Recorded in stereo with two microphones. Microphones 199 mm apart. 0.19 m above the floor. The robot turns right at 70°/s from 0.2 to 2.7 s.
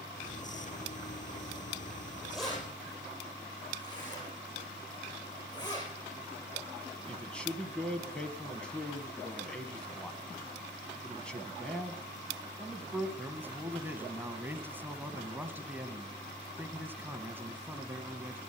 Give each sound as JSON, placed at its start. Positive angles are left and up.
{"t": 2.3, "sound": "keys jangling", "side_deg": -5, "distance_m": 9.5}
{"t": 7.1, "sound": "a man speaking", "side_deg": 5, "distance_m": 1.4}
{"t": 13.2, "sound": "a man speaking", "side_deg": -10, "distance_m": 1.1}